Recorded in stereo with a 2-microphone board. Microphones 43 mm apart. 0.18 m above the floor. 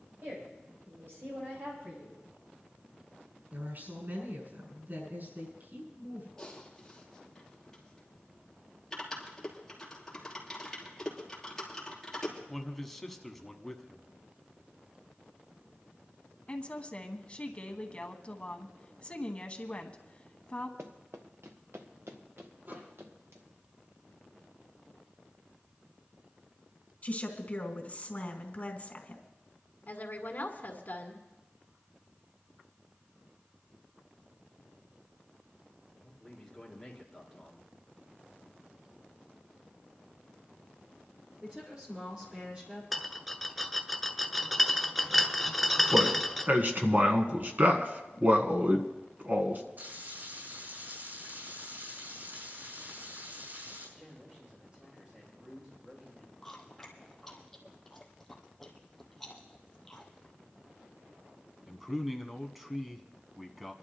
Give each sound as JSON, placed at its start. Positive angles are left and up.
{"t": 0.2, "sound": "a woman speaking", "side_deg": -55, "distance_m": 8.0}
{"t": 3.5, "sound": "a woman speaking", "side_deg": -55, "distance_m": 8.0}
{"t": 6.4, "sound": "typing on a keyboard", "side_deg": 10, "distance_m": 3.0}
{"t": 12.5, "sound": "a man speaking", "side_deg": 5, "distance_m": 1.1}
{"t": 16.5, "sound": "a woman speaking", "side_deg": 30, "distance_m": 1.1}
{"t": 20.8, "sound": "running footsteps", "side_deg": -85, "distance_m": 1.1}
{"t": 22.6, "sound": "a microwave", "side_deg": -55, "distance_m": 8.0}
{"t": 27.0, "sound": "a woman speaking", "side_deg": 35, "distance_m": 1.7}
{"t": 29.9, "sound": "a woman speaking", "side_deg": 50, "distance_m": 2.0}
{"t": 36.0, "sound": "a man speaking", "side_deg": 0, "distance_m": 3.5}
{"t": 41.4, "sound": "a woman speaking", "side_deg": -25, "distance_m": 5.5}
{"t": 42.9, "sound": "a rattle", "side_deg": 0, "distance_m": 1.1}
{"t": 45.9, "sound": "a man speaking", "side_deg": -50, "distance_m": 1.5}
{"t": 49.8, "sound": "frying", "side_deg": -55, "distance_m": 5.0}
{"t": 54.0, "sound": "a man speaking", "side_deg": -25, "distance_m": 9.0}
{"t": 56.4, "sound": "chewing", "side_deg": 10, "distance_m": 2.0}
{"t": 61.7, "sound": "a man speaking", "side_deg": -5, "distance_m": 1.2}